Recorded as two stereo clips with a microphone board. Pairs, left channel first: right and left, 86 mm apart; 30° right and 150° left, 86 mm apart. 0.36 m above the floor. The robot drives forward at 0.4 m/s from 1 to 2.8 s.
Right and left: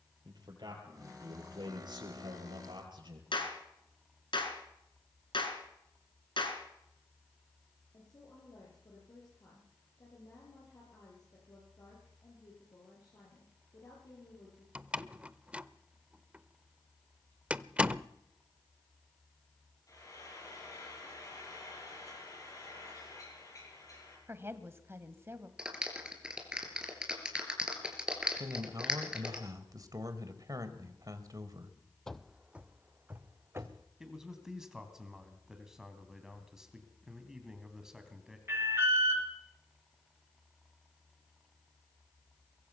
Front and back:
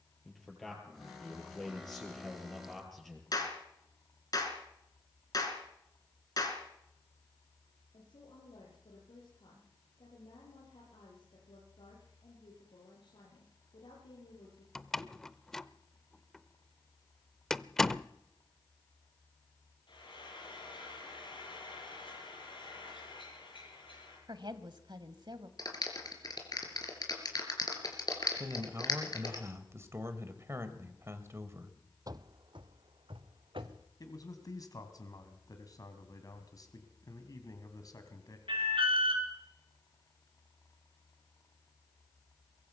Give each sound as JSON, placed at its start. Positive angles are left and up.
{"t": 0.2, "sound": "a man speaking", "azimuth_deg": 55, "distance_m": 8.5}
{"t": 3.3, "sound": "a clap", "azimuth_deg": -70, "distance_m": 4.0}
{"t": 7.9, "sound": "a woman speaking", "azimuth_deg": -45, "distance_m": 8.5}
{"t": 14.8, "sound": "a door slam", "azimuth_deg": 45, "distance_m": 0.6}
{"t": 19.9, "sound": "frying", "azimuth_deg": -40, "distance_m": 9.0}
{"t": 24.3, "sound": "a woman speaking", "azimuth_deg": 145, "distance_m": 1.7}
{"t": 25.6, "sound": "a clap", "azimuth_deg": 10, "distance_m": 4.0}
{"t": 28.4, "sound": "a man speaking", "azimuth_deg": 105, "distance_m": 2.0}
{"t": 32.1, "sound": "running footsteps", "azimuth_deg": -170, "distance_m": 0.8}
{"t": 34.0, "sound": "a man speaking", "azimuth_deg": 10, "distance_m": 3.0}
{"t": 38.5, "sound": "an alarm", "azimuth_deg": 150, "distance_m": 5.0}